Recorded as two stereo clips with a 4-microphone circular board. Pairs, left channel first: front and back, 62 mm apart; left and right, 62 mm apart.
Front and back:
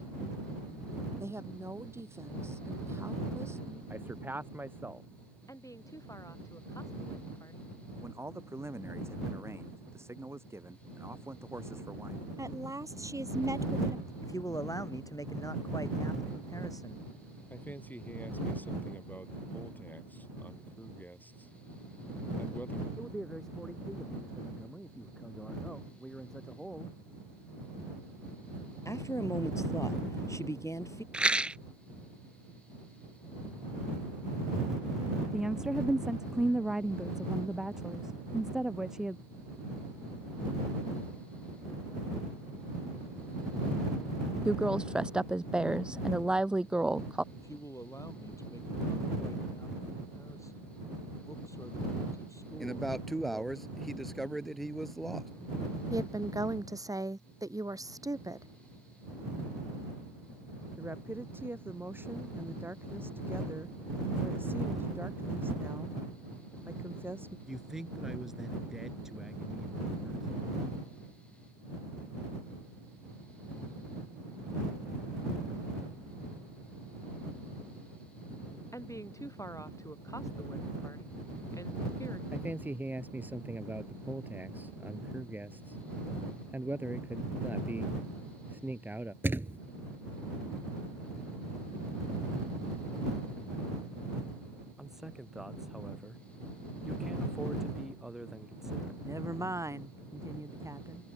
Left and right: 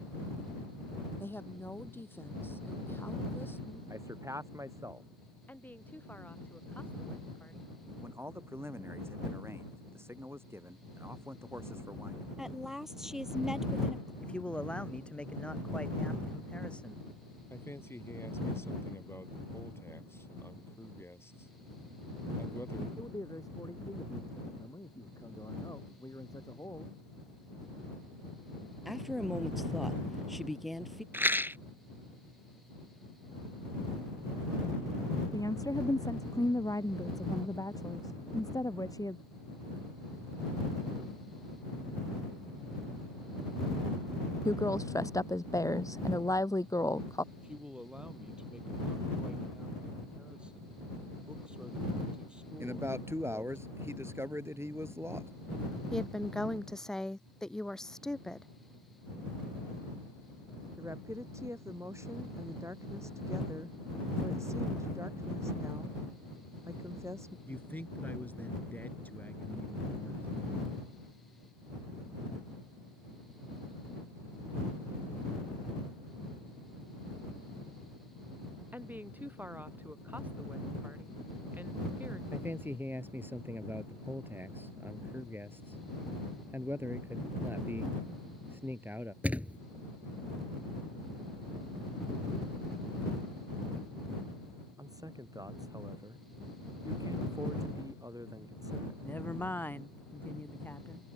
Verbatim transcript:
They have no defense and countless... I surpassed myself. And being too far off to accost the wedding party. When all the preliminaries had been arranged, the signal was given, and off went the horses for winding. At last she is met with an... If you will allow me to make a not quite apt comparison. I fancy he asked me something about poll tax on crew guests. And whether... It would be a very sporting thing of you, Mister Montgomery, if you would come to our help. We are in such a hole. After a moment's thought, she began... Fe The youngster had been sent to clean the riding boots of one of the bachelors, instead of which he had... Two girls dressed up as bears, and a lively girl called... If you will allow me to make a non-quite comparison, books are the perfect store. In about two hours, he discovered that he was lost. He had been going to say that you are stupid. The rapidity of the motion and the darkness together, for it seemed darkness now, I confess... You think that I was then dead to agony and remorse? And being too far off to accost the wedding party, and appearing... I fancy he asked me something about the poll tax on crew guests, and whether it could not be sneaked out of... Second thoughts, however, you can't afford to be other than considerate. Never mind, continued the captain.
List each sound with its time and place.
1.2 s a woman speaking: 140° left
3.9 s a man speaking: 120° right
5.5 s a woman speaking: 30° left
8.0 s a man speaking: 135° right
12.4 s a woman speaking: 170° right
14.2 s a man speaking: 20° left
17.5 s a man speaking: 55° left
23.0 s a man speaking: 85° left
28.9 s a woman speaking: straight ahead
31.1 s a rattle: 115° right
35.3 s a woman speaking: 100° left
44.5 s a woman speaking: 105° left
47.3 s a man speaking: 20° right
52.6 s a man speaking: 85° right
55.9 s a woman speaking: 170° left
60.8 s a woman speaking: 125° right
67.5 s a man speaking: 105° left
78.7 s a woman speaking: 30° right
82.3 s a man speaking: 130° right
89.2 s a thud: 145° right
94.8 s a man speaking: 95° right
99.0 s a woman speaking: 145° left